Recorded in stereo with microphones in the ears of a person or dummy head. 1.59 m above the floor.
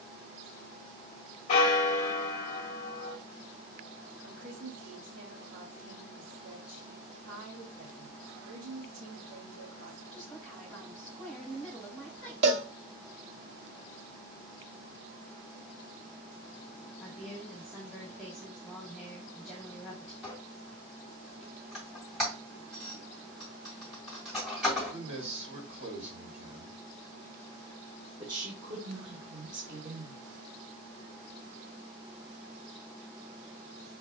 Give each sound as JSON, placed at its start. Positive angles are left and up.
{"t": 1.5, "sound": "a bell", "side_deg": 25, "distance_m": 0.9}
{"t": 4.2, "sound": "a woman speaking", "side_deg": -55, "distance_m": 1.5}
{"t": 10.1, "sound": "a woman speaking", "side_deg": -5, "distance_m": 4.0}
{"t": 12.4, "sound": "a cowbell", "side_deg": -30, "distance_m": 0.8}
{"t": 17.0, "sound": "a woman speaking", "side_deg": 0, "distance_m": 1.5}
{"t": 20.2, "sound": "a squeak", "side_deg": -5, "distance_m": 2.5}
{"t": 24.9, "sound": "a man speaking", "side_deg": -30, "distance_m": 3.5}
{"t": 28.2, "sound": "a woman speaking", "side_deg": -25, "distance_m": 1.6}